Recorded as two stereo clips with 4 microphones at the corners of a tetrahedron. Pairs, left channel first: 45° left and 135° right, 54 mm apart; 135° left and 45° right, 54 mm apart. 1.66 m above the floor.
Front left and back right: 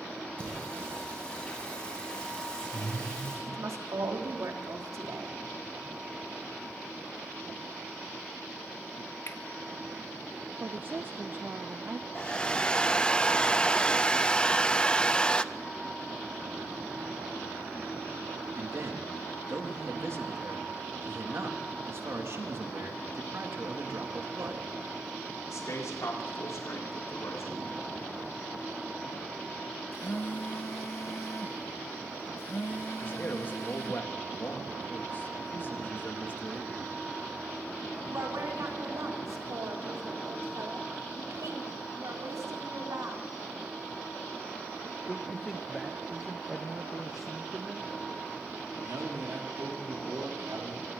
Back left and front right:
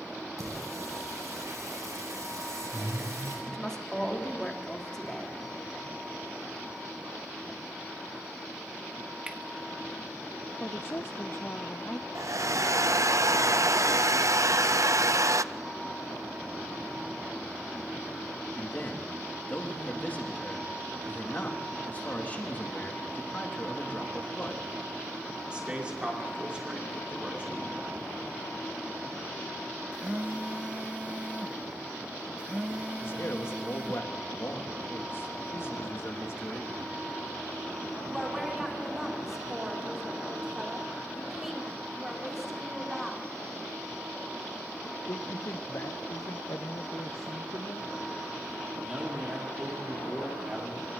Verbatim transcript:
It was all the work of today. 어디지? 잠시만요. And then, though he had visited her, he had not, as far as she was aware, deprived her of a drop of blood. Space popped full strength with the words of the His hair was all wet, long, close. Easily as understood. You are wearing out your lungs, poor little fellow. You think you are wasting your wrath. Don't you think that isn't another symptom? Young man opened the door, Alan.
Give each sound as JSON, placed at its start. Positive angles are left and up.
{"t": 0.4, "sound": "singing", "azimuth_deg": -25, "distance_m": 8.5}
{"t": 3.5, "sound": "a woman speaking", "azimuth_deg": -145, "distance_m": 4.0}
{"t": 9.3, "sound": "cutlery clinking", "azimuth_deg": 30, "distance_m": 1.8}
{"t": 10.6, "sound": "a woman speaking", "azimuth_deg": 175, "distance_m": 0.5}
{"t": 12.2, "sound": "a hair dryer", "azimuth_deg": -30, "distance_m": 0.7}
{"t": 18.6, "sound": "a man speaking", "azimuth_deg": -165, "distance_m": 3.5}
{"t": 25.5, "sound": "a man speaking", "azimuth_deg": 25, "distance_m": 5.5}
{"t": 29.9, "sound": "a phone buzzing", "azimuth_deg": 20, "distance_m": 1.1}
{"t": 33.0, "sound": "a man speaking", "azimuth_deg": 95, "distance_m": 3.5}
{"t": 38.1, "sound": "a woman speaking", "azimuth_deg": -130, "distance_m": 5.0}
{"t": 45.1, "sound": "a man speaking", "azimuth_deg": 135, "distance_m": 1.1}
{"t": 48.8, "sound": "a man speaking", "azimuth_deg": -120, "distance_m": 4.5}